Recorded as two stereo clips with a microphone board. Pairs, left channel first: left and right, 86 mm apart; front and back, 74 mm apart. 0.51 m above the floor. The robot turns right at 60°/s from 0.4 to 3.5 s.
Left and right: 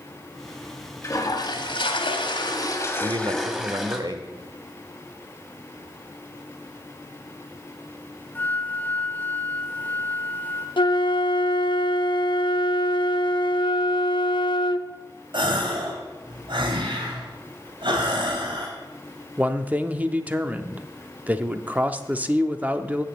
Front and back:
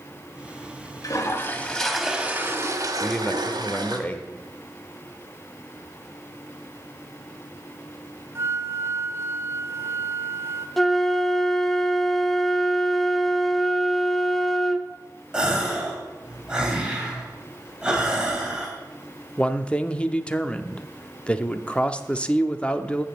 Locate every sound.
1.0 s a toilet flushing: 35° left, 1.5 m; by 4.0 s 175° right, 1.5 m
3.0 s a man speaking: 95° right, 1.2 m; by 4.3 s 65° right, 1.2 m
8.3 s a flute: 150° left, 0.8 m
10.8 s a flute: 85° left, 0.6 m
15.3 s a gasp: 105° right, 2.5 m
19.4 s a man speaking: 50° right, 0.6 m